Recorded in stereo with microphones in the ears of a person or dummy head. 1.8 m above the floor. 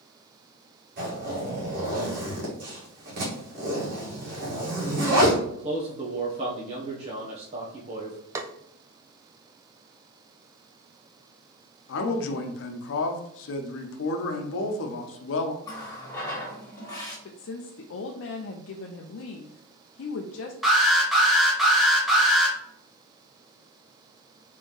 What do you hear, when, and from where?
1.0 s a zipper: 60° right (ahead or behind), 2.0 m
5.5 s a man speaking: 40° right (ahead or behind), 1.1 m
8.3 s tapping: 15° right (ahead or behind), 0.6 m
11.9 s a man speaking: 75° left (ahead or behind), 0.8 m
15.6 s a running tap: 20° left (ahead or behind), 1.6 m
17.2 s a woman speaking: 70° left (ahead or behind), 0.5 m
20.6 s an alarm: centre (ahead or behind), 1.2 m